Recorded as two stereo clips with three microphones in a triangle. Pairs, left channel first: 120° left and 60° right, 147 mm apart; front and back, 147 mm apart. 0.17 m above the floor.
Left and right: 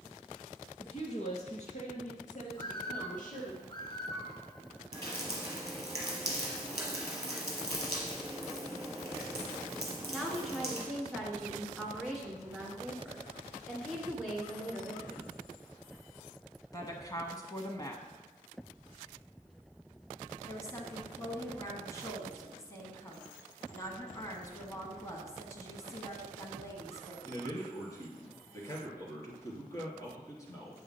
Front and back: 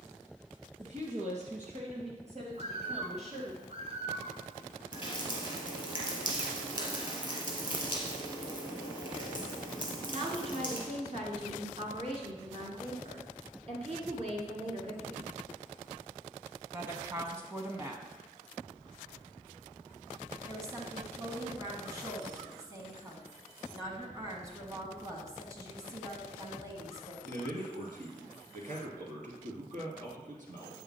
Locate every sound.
0.8 s a woman speaking: 155° left, 2.5 m; by 3.5 s 140° left, 4 m
2.5 s a bird: 165° left, 2 m
4.9 s dripping: 115° right, 1.8 m
10.1 s a woman speaking: 150° right, 2 m
16.7 s a woman speaking: 135° left, 1.2 m
20.5 s a woman speaking: 155° left, 1.5 m
27.2 s a man speaking: 175° right, 2.5 m